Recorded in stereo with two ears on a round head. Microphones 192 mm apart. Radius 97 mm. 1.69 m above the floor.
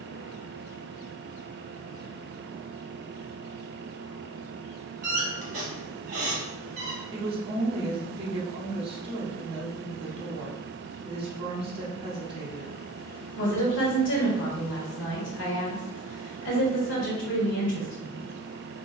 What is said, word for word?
It was only as the figure understood and opened the door that his firm step hesitated. "Was it a pleasant dinner party last night?" I asked, as if the subject really interested me.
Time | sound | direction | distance
5.0 | a squeak | 35° right (ahead or behind) | 1.3 m
7.1 | a woman speaking | 25° right (ahead or behind) | 1.1 m
13.4 | a woman speaking | 65° left (ahead or behind) | 1.8 m